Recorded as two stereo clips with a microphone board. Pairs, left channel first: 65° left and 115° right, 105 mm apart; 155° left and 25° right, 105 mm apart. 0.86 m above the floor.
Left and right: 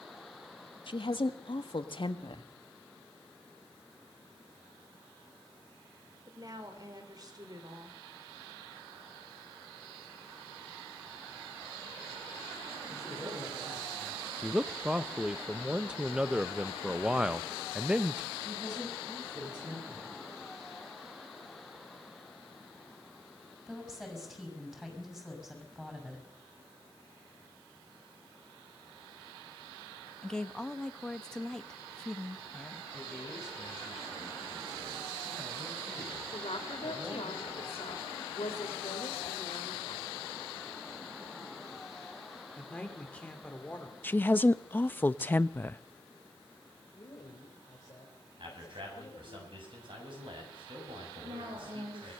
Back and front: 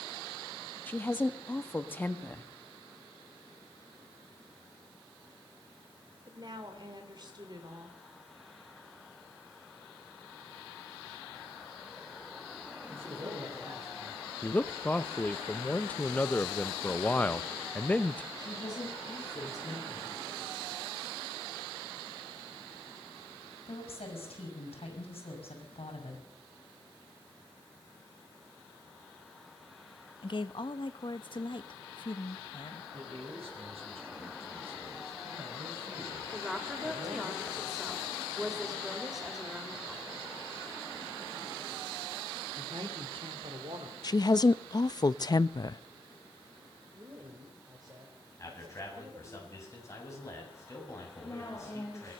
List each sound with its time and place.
0.9 s a woman speaking: 90° left, 1.3 m
6.3 s a woman speaking: 65° right, 3 m
12.9 s a man speaking: 55° right, 9 m
14.4 s a man speaking: 170° right, 0.5 m
18.4 s a woman speaking: 155° right, 10 m
23.7 s a woman speaking: 165° left, 6 m
30.2 s a woman speaking: 150° left, 0.8 m
32.9 s a man speaking: 30° right, 5 m
36.3 s a woman speaking: 65° left, 3 m
42.6 s a man speaking: 5° right, 3 m
44.0 s a woman speaking: 135° left, 0.5 m
46.9 s a man speaking: 25° left, 3.5 m
48.4 s a man speaking: 145° right, 7 m
51.1 s a woman speaking: 145° right, 4.5 m